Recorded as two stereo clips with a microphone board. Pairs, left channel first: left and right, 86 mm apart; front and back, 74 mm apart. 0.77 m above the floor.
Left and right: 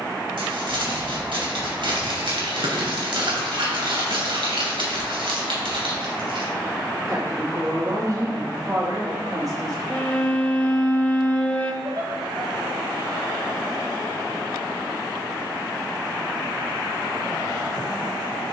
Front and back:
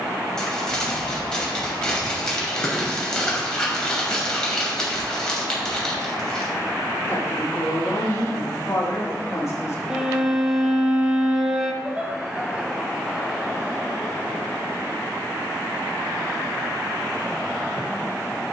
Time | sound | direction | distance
0.4 | crumpling | 80° right | 3 m
7.1 | a woman speaking | 45° right | 2.5 m
9.9 | a violin | 115° left | 1.0 m
11.8 | laughter | 110° right | 1.1 m